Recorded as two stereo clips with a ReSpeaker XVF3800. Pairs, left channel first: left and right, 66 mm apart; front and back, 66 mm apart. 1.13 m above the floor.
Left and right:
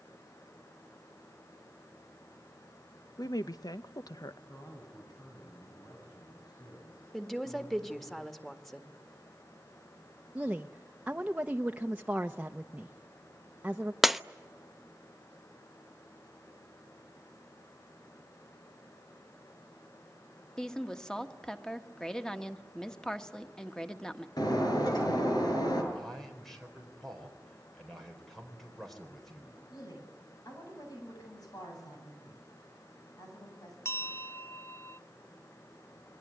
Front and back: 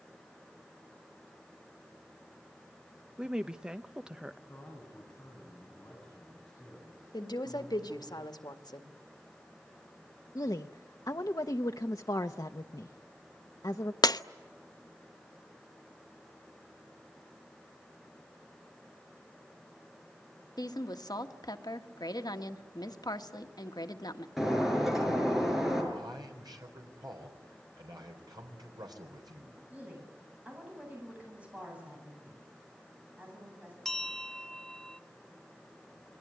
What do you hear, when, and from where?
3.2 s a woman speaking: 100° left, 0.9 m
4.5 s a man speaking: 75° left, 7 m
7.1 s a woman speaking: straight ahead, 1.8 m
10.3 s a woman speaking: 20° right, 0.8 m
14.0 s breaking glass: 5° right, 0.7 m
20.6 s a woman speaking: 10° left, 1.6 m
24.4 s breaking glass: 95° left, 6.5 m
25.9 s a man speaking: 175° left, 4 m
29.7 s a woman speaking: 110° left, 8 m
33.9 s a bell: 85° left, 0.7 m